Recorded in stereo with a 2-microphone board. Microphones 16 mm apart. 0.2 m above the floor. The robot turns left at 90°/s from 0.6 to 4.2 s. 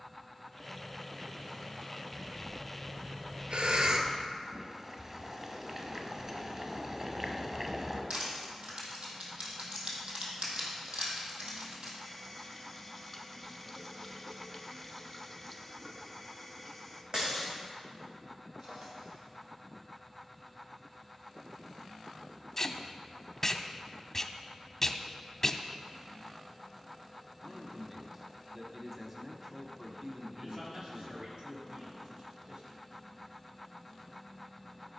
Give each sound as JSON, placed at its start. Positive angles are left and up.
{"t": 2.1, "sound": "breathing", "side_deg": 30, "distance_m": 1.1}
{"t": 4.4, "sound": "boiling", "side_deg": -20, "distance_m": 1.6}
{"t": 8.1, "sound": "crushing", "side_deg": -80, "distance_m": 3.0}
{"t": 12.0, "sound": "a running tap", "side_deg": -5, "distance_m": 1.1}
{"t": 17.1, "sound": "breaking glass", "side_deg": -55, "distance_m": 3.0}
{"t": 18.6, "sound": "a drawer", "side_deg": -80, "distance_m": 4.0}
{"t": 22.6, "sound": "tape being pulled", "side_deg": 20, "distance_m": 0.6}
{"t": 27.4, "sound": "a man speaking", "side_deg": -20, "distance_m": 1.0}
{"t": 30.4, "sound": "a man speaking", "side_deg": -60, "distance_m": 3.0}